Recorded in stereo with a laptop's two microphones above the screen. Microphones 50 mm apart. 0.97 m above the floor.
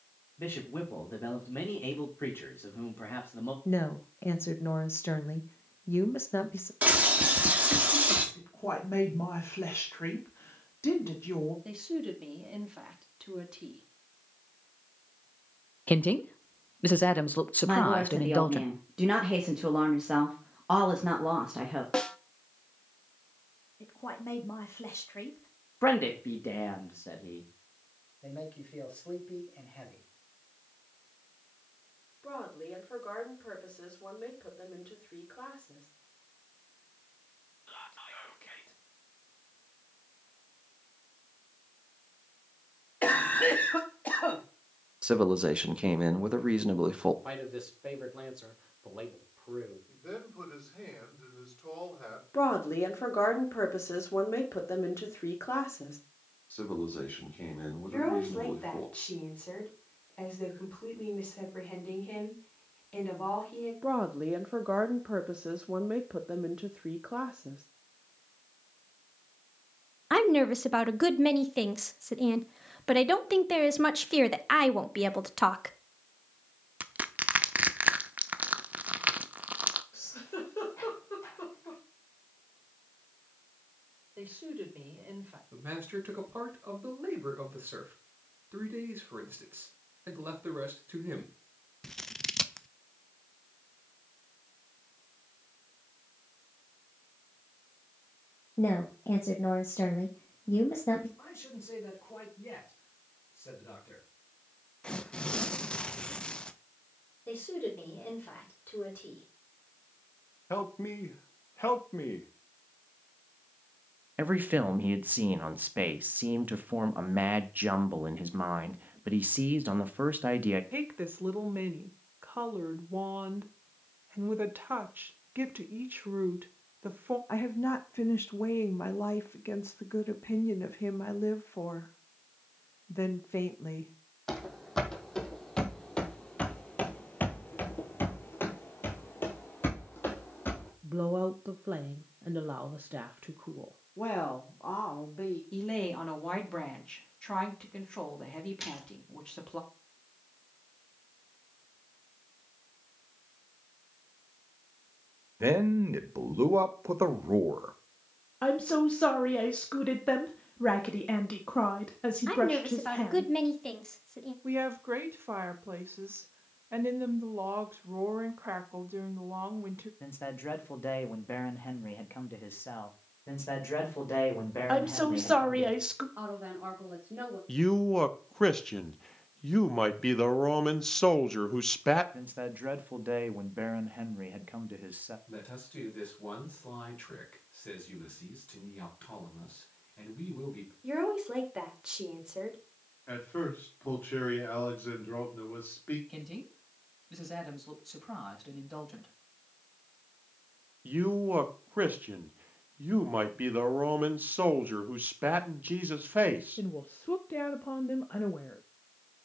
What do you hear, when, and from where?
0.4 s a man speaking: 50° left (ahead or behind), 3 m
3.6 s a woman speaking: 55° left (ahead or behind), 0.8 m
6.8 s a bird: 35° right (ahead or behind), 1.7 m
8.3 s a woman speaking: 70° left (ahead or behind), 2.0 m
11.7 s a woman speaking: 20° right (ahead or behind), 2.5 m
15.9 s a woman speaking: 35° left (ahead or behind), 0.6 m
17.6 s a woman speaking: 15° right (ahead or behind), 1.4 m
21.9 s a snare drum: 15° left (ahead or behind), 0.7 m
23.8 s a woman speaking: 75° left (ahead or behind), 1.5 m
25.8 s a man speaking: 60° left (ahead or behind), 1.8 m
28.2 s a man speaking: 30° left (ahead or behind), 4.5 m
32.2 s a woman speaking: 25° left (ahead or behind), 4.5 m
37.7 s whispering: 30° left (ahead or behind), 1.1 m
43.0 s a cough: 40° left (ahead or behind), 1.3 m
45.0 s a man speaking: 25° right (ahead or behind), 0.9 m
47.2 s a man speaking: 20° right (ahead or behind), 3 m
49.9 s a man speaking: 10° left (ahead or behind), 5.5 m
52.3 s a woman speaking: 85° left, 2 m
56.5 s a man speaking: 40° left (ahead or behind), 2 m
57.9 s a woman speaking: 35° left (ahead or behind), 4 m
63.8 s a woman speaking: 15° right (ahead or behind), 0.6 m
70.1 s a woman speaking: 5° right (ahead or behind), 0.9 m
76.8 s crushing: 30° right (ahead or behind), 0.6 m
79.9 s a giggle: 75° left (ahead or behind), 3 m
84.2 s a woman speaking: 35° right (ahead or behind), 3.5 m
85.5 s a man speaking: 50° right (ahead or behind), 3 m
91.8 s scissors: 5° left (ahead or behind), 0.5 m
98.6 s a woman speaking: 60° left (ahead or behind), 1.5 m
101.2 s a man speaking: 80° left, 6 m
104.8 s tearing paper: 20° left (ahead or behind), 0.6 m
107.3 s a woman speaking: 55° left (ahead or behind), 4 m
110.5 s a man speaking: 65° left (ahead or behind), 1.5 m
114.2 s a man speaking: 45° right (ahead or behind), 0.9 m
120.7 s a woman speaking: 50° right (ahead or behind), 1.1 m
127.3 s a woman speaking: 60° left (ahead or behind), 0.9 m
134.3 s running footsteps: 5° left (ahead or behind), 2.5 m; by 140.7 s 45° left (ahead or behind), 2 m
140.8 s a woman speaking: 40° right (ahead or behind), 0.7 m
144.0 s a woman speaking: 45° left (ahead or behind), 1.5 m
145.5 s a woman speaking: 15° left (ahead or behind), 2 m
148.6 s a splash: 5° right (ahead or behind), 1.2 m
155.4 s a man speaking: 75° right (ahead or behind), 0.9 m
158.4 s a woman speaking: 30° left (ahead or behind), 1.0 m
162.3 s a woman speaking: 10° left (ahead or behind), 2.0 m
164.4 s a woman speaking: 60° right (ahead or behind), 1.2 m
170.0 s a man speaking: 50° left (ahead or behind), 1.6 m
173.3 s a man speaking: 80° left, 3.5 m
174.7 s a woman speaking: 15° right (ahead or behind), 0.9 m
176.2 s a woman speaking: 45° right (ahead or behind), 2.5 m
177.5 s a man speaking: 10° left (ahead or behind), 0.6 m
182.1 s a man speaking: 40° right (ahead or behind), 1.1 m
185.3 s a man speaking: 40° left (ahead or behind), 4 m
190.8 s a woman speaking: 20° right (ahead or behind), 3 m
193.1 s a man speaking: 45° left (ahead or behind), 2 m
196.1 s a woman speaking: centre (ahead or behind), 5 m
200.8 s a man speaking: 45° right (ahead or behind), 1.1 m
206.6 s a woman speaking: 40° left (ahead or behind), 0.7 m